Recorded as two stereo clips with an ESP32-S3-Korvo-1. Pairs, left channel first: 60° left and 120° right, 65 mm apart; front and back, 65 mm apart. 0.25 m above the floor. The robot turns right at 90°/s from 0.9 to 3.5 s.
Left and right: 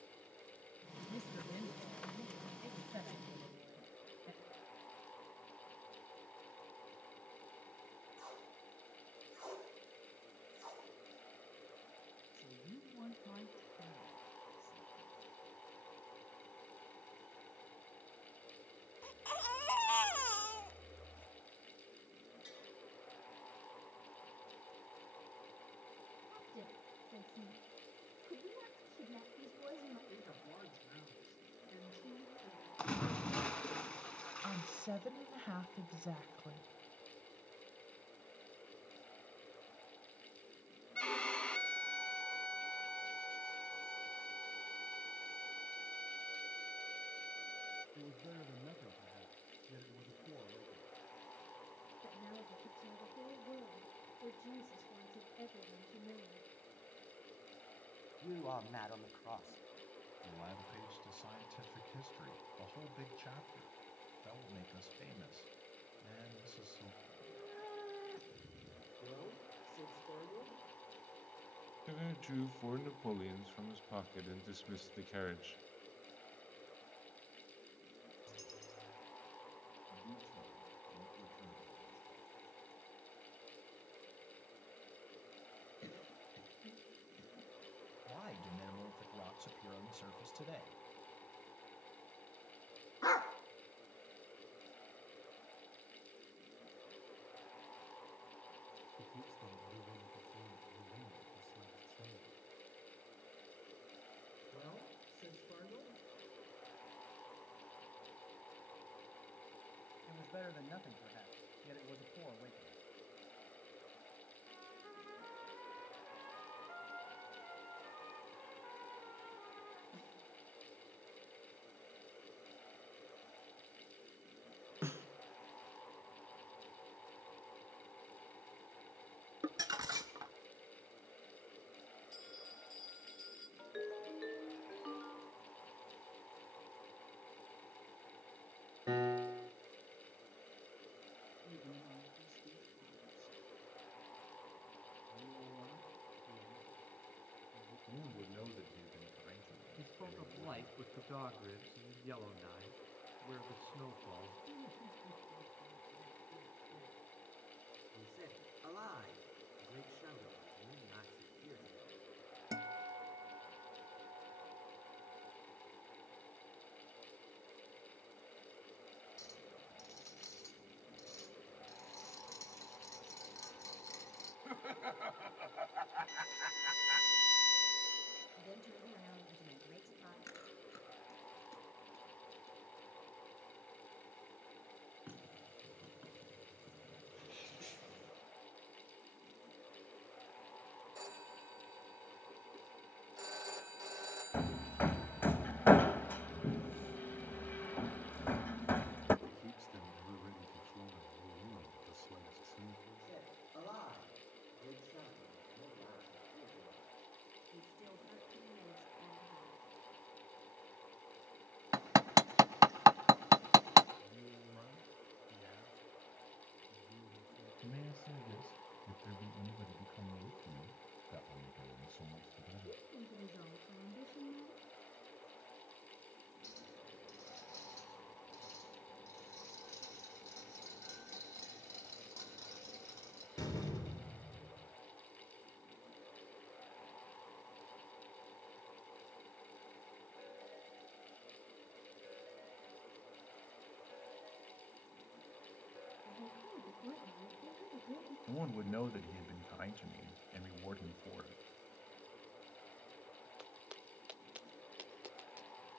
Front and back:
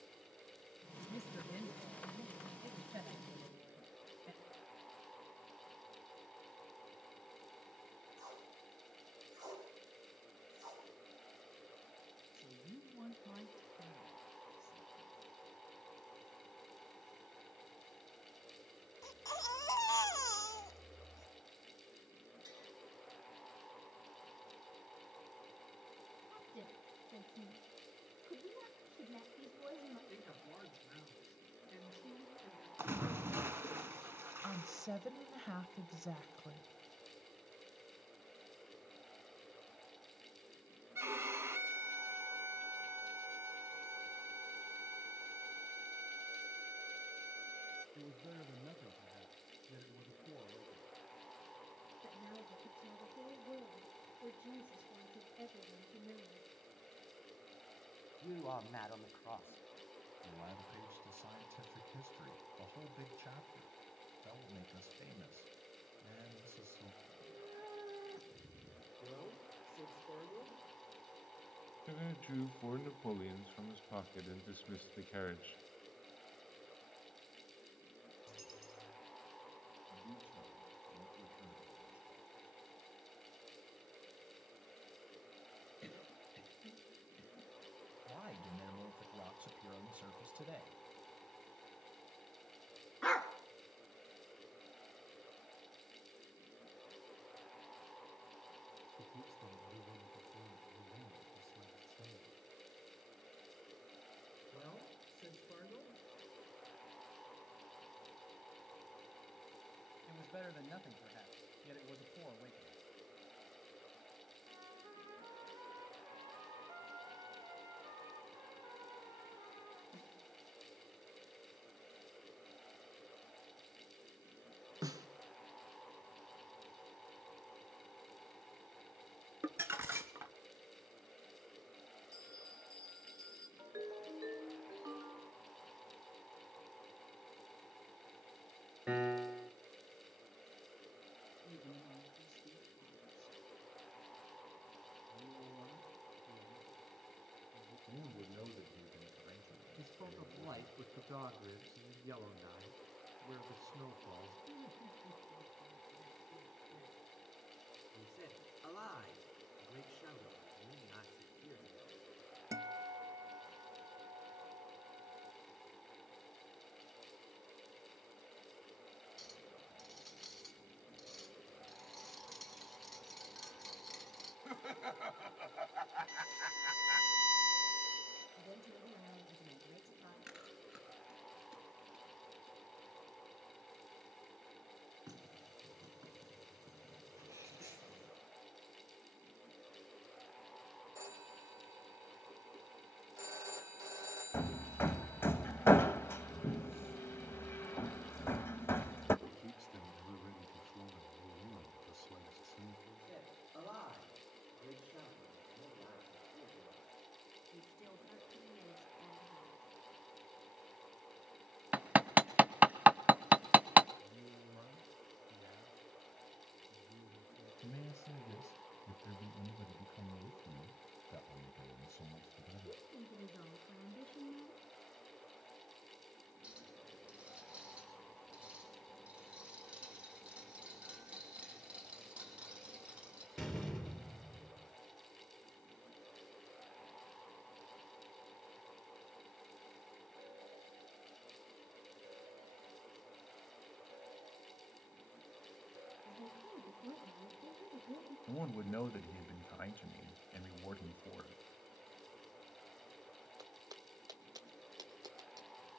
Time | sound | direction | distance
1.1 | a woman speaking | 30° left | 5 m
8.2 | tape being pulled | 165° left | 9.5 m
12.3 | a woman speaking | 100° left | 1.6 m
19.0 | a baby crying | straight ahead | 0.7 m
22.4 | tapping | 165° left | 6 m
26.3 | a woman speaking | 115° right | 1.9 m
30.1 | a woman speaking | 90° left | 3 m
32.8 | a splash | 130° left | 1.3 m
34.4 | a woman speaking | 110° right | 1.0 m
41.0 | a violin | 135° left | 0.5 m
48.0 | a man speaking | 130° right | 1.2 m
52.0 | a woman speaking | 115° left | 5.5 m
58.2 | a man speaking | 35° left | 1.3 m
60.2 | a man speaking | 175° left | 2 m
67.0 | a cat meowing | 150° left | 4.5 m
69.0 | a man speaking | 95° left | 4 m
71.9 | a man speaking | 30° right | 0.9 m
78.3 | a dropped coin | 90° left | 4.5 m
79.9 | a man speaking | 110° left | 5.5 m
85.8 | a cough | 90° left | 5 m
88.1 | a man speaking | straight behind | 1.1 m
93.0 | a dog barking | 80° left | 1.5 m
99.0 | a man speaking | 155° right | 3 m
104.5 | a man speaking | 85° left | 4 m
110.1 | a man speaking | 80° left | 1.2 m
114.5 | a trumpet | 155° left | 9 m
119.9 | a snare drum | straight behind | 9.5 m
124.8 | a snare drum | 165° right | 1.5 m
129.4 | crumpling | 130° right | 1.2 m
132.1 | a bell | 145° left | 2.5 m
133.6 | a ringtone | 155° left | 2.5 m
138.9 | a piano | 110° right | 2 m
141.4 | a woman speaking | 75° right | 1.7 m
145.1 | a man speaking | 170° right | 7 m
147.9 | a man speaking | 165° left | 3.5 m
149.8 | a man speaking | straight behind | 2.5 m
154.5 | laughter | 140° right | 3 m
157.9 | a man speaking | 85° right | 3 m
162.5 | a guitar | 145° right | 0.7 m
169.2 | a clink | 85° left | 1.7 m
174.4 | laughter | 115° right | 1.8 m
176.1 | a violin | 120° left | 3 m
178.4 | a woman speaking | 150° left | 3.5 m
180.3 | chewing | 100° left | 3 m
185.1 | a running tap | straight behind | 2.0 m
187.1 | a sneeze | 140° left | 6.5 m
190.9 | a phone ringing | 145° right | 5 m
194.3 | hammering | 20° left | 0.8 m
199.2 | a man speaking | 90° right | 2.5 m
202.8 | a man speaking | 110° left | 9.5 m
207.5 | a woman speaking | 85° right | 3 m
211.7 | hammering | 120° right | 0.6 m
214.0 | a man speaking | 170° right | 3 m
217.6 | a man speaking | 5° right | 1.8 m
222.7 | a woman speaking | 70° left | 3 m
226.4 | a clink | 110° left | 5 m
233.4 | a door slam | 90° left | 3.5 m
240.2 | a ringtone | 175° left | 3 m
246.1 | a woman speaking | straight behind | 4.5 m
248.3 | a man speaking | 15° left | 1.0 m
253.4 | footsteps | 160° left | 1.5 m